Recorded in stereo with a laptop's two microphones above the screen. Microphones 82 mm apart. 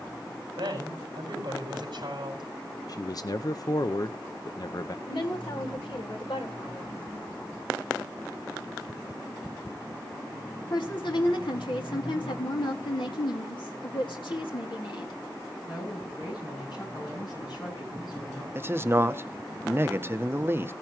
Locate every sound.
0.6 s a woman speaking: 60° right (ahead or behind), 4.5 m
2.9 s a man speaking: 50° left (ahead or behind), 0.5 m
5.1 s a woman speaking: 75° left (ahead or behind), 3 m
10.7 s a woman speaking: 75° left (ahead or behind), 1.9 m
15.7 s a woman speaking: 60° left (ahead or behind), 10 m
18.6 s a man speaking: 30° right (ahead or behind), 0.8 m